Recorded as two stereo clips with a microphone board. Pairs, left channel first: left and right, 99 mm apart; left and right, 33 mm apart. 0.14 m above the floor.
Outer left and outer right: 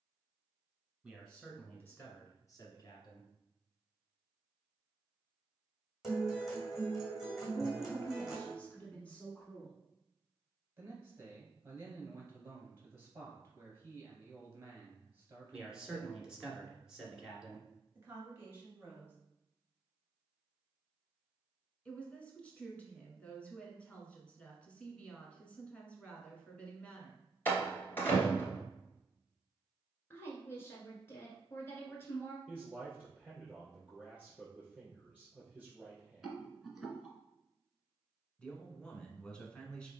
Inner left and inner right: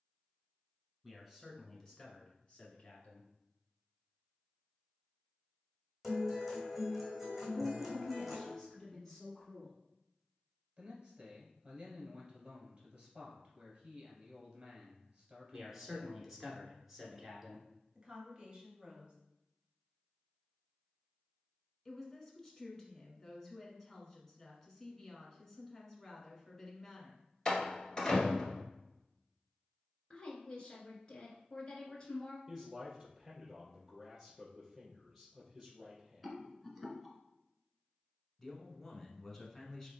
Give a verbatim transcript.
"We are certainly discovered," said the captain. Nobody knew that ships could have been so cruel. The next day, Olenin went alone to the spot where he and the old man started. "We are certainly discovered," said the captain. The congregation rose. It was this which drew to him those who had intelligence enough to see beyond his sometimes rather forbidding manner. I wish I were dead, or that it were tomorrow. His life depended on the grasp of the fingers of his right hand. The old woman was a family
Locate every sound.
1.0 s a man speaking: centre (ahead or behind), 1.4 m; by 3.3 s 50° left (ahead or behind), 1.7 m
6.0 s a guitar: 5° right (ahead or behind), 1.9 m
7.5 s a woman speaking: 15° left (ahead or behind), 1.3 m
10.8 s a man speaking: 25° right (ahead or behind), 2.5 m
15.5 s a man speaking: 10° right (ahead or behind), 1.8 m
17.9 s a woman speaking: 20° right (ahead or behind), 2 m
21.9 s a woman speaking: 15° left (ahead or behind), 1.5 m
27.4 s a door slam: 20° left (ahead or behind), 1.5 m
30.1 s a woman speaking: 25° left (ahead or behind), 1.7 m
32.5 s a man speaking: 15° right (ahead or behind), 2.5 m
36.2 s a rattle: centre (ahead or behind), 1.1 m
38.4 s a man speaking: 10° left (ahead or behind), 1.1 m